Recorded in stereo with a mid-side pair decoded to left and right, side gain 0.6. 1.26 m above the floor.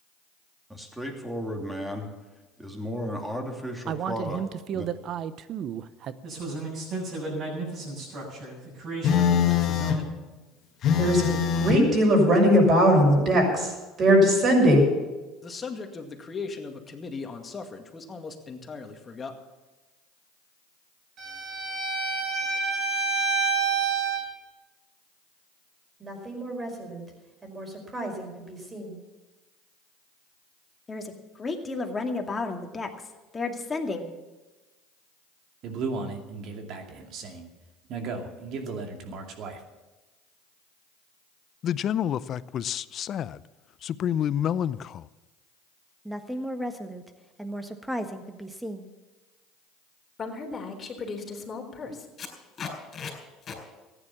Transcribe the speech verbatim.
A straightforward man is more an artificial I wanted him to feel that I, too, had... This was an extensive and magnificent structure, the creation of the There's a great deal of running about on the decks. They are descending. The subject of the creation of a committee on suffrage was almost entirely forgotten. Nothing more resolute and more surprising could be seen. There is a great deal of running about on the decks. They are descending. They blew on it and gave it back to him, saying, "Now go and give the letter to Mark's wife." The general effect was sad, supremely melancholy. Nothing more resolute and more surprising could be seen. From her bag she produced a small purse.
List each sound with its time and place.
0.7 s a man speaking: 5° right, 3 m
3.9 s a man speaking: 55° right, 0.8 m
6.2 s a man speaking: 50° right, 6.5 m
9.0 s a phone buzzing: 50° left, 1.7 m
11.0 s a woman speaking: 45° right, 6.5 m
15.4 s a man speaking: 25° left, 2 m
21.2 s a violin: 55° right, 8 m
26.0 s a woman speaking: 25° right, 5 m
30.9 s a woman speaking: 20° left, 2 m
35.6 s a man speaking: 60° right, 2.5 m
41.6 s a man speaking: 45° left, 0.5 m
46.0 s a woman speaking: 5° right, 1.6 m
50.2 s a woman speaking: 25° left, 3.5 m
52.2 s tape being pulled: 40° left, 4.5 m